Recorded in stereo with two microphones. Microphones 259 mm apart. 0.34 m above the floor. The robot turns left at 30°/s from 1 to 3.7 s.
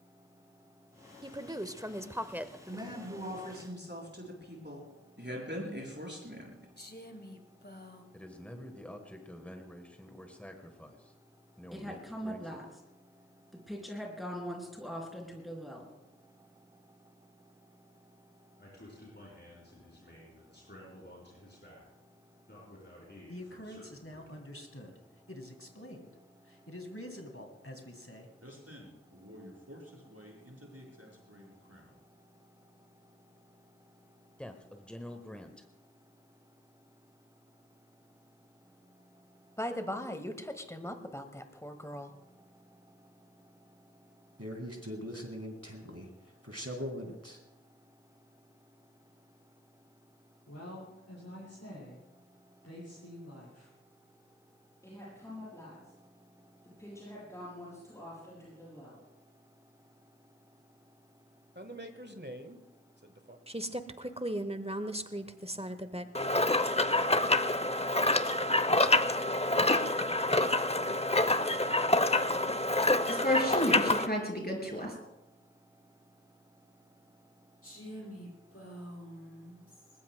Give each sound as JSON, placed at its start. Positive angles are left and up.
{"t": 1.2, "sound": "a woman speaking", "side_deg": -15, "distance_m": 0.9}
{"t": 2.7, "sound": "a woman speaking", "azimuth_deg": -10, "distance_m": 5.5}
{"t": 5.2, "sound": "a man speaking", "side_deg": -45, "distance_m": 5.5}
{"t": 6.8, "sound": "a woman speaking", "side_deg": 40, "distance_m": 1.9}
{"t": 8.1, "sound": "a man speaking", "side_deg": 5, "distance_m": 1.8}
{"t": 11.7, "sound": "a woman speaking", "side_deg": 0, "distance_m": 4.5}
{"t": 18.6, "sound": "a man speaking", "side_deg": 40, "distance_m": 5.5}
{"t": 23.3, "sound": "a man speaking", "side_deg": 55, "distance_m": 2.5}
{"t": 28.4, "sound": "a man speaking", "side_deg": -65, "distance_m": 6.0}
{"t": 34.4, "sound": "a man speaking", "side_deg": 5, "distance_m": 1.1}
{"t": 39.6, "sound": "a woman speaking", "side_deg": 10, "distance_m": 1.4}
{"t": 44.4, "sound": "a man speaking", "side_deg": -70, "distance_m": 3.0}
{"t": 50.5, "sound": "a woman speaking", "side_deg": 70, "distance_m": 8.5}
{"t": 54.8, "sound": "a woman speaking", "side_deg": 10, "distance_m": 7.5}
{"t": 61.5, "sound": "a man speaking", "side_deg": -40, "distance_m": 1.5}
{"t": 63.5, "sound": "a woman speaking", "side_deg": -25, "distance_m": 0.9}
{"t": 66.2, "sound": "dishes clattering", "side_deg": 25, "distance_m": 0.6}
{"t": 73.1, "sound": "a woman speaking", "side_deg": 35, "distance_m": 4.5}
{"t": 77.6, "sound": "a woman speaking", "side_deg": 60, "distance_m": 9.5}